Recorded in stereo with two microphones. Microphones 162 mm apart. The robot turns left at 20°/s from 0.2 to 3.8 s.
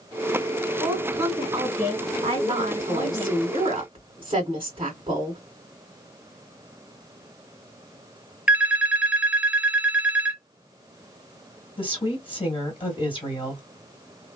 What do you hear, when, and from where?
0.8 s a woman speaking: 10° right, 2 m; by 3.4 s 65° right, 2 m
2.4 s a woman speaking: 10° right (ahead or behind), 2 m; by 5.4 s 30° right (ahead or behind), 2 m
8.5 s a phone ringing: 5° right (ahead or behind), 0.8 m
11.8 s a woman speaking: 35° left (ahead or behind), 1.8 m